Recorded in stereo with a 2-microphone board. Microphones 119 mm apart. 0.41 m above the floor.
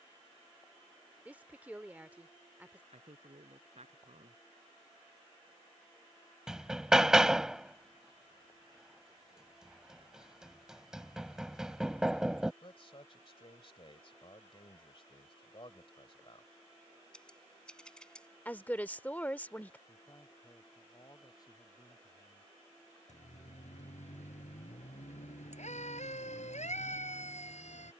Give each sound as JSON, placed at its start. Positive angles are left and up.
{"t": 1.2, "sound": "a woman speaking", "side_deg": -15}
{"t": 2.9, "sound": "a man speaking", "side_deg": -65}
{"t": 6.5, "sound": "hammering", "side_deg": -5}
{"t": 12.6, "sound": "a man speaking", "side_deg": 50}
{"t": 17.1, "sound": "scissors", "side_deg": 10}
{"t": 18.4, "sound": "a woman speaking", "side_deg": 15}
{"t": 19.9, "sound": "a man speaking", "side_deg": 35}
{"t": 23.1, "sound": "a siren", "side_deg": 80}